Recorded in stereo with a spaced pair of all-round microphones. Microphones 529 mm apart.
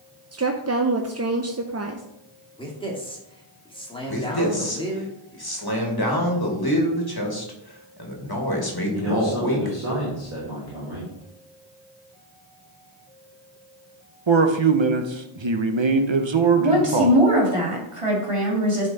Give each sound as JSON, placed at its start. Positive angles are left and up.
{"t": 0.3, "sound": "a woman speaking", "side_deg": -30, "distance_m": 0.6}
{"t": 2.6, "sound": "a man speaking", "side_deg": 10, "distance_m": 2.0}
{"t": 4.1, "sound": "a man speaking", "side_deg": 45, "distance_m": 1.8}
{"t": 8.9, "sound": "a man speaking", "side_deg": -30, "distance_m": 4.0}
{"t": 14.3, "sound": "a man speaking", "side_deg": -55, "distance_m": 0.9}
{"t": 16.6, "sound": "a woman speaking", "side_deg": -70, "distance_m": 2.5}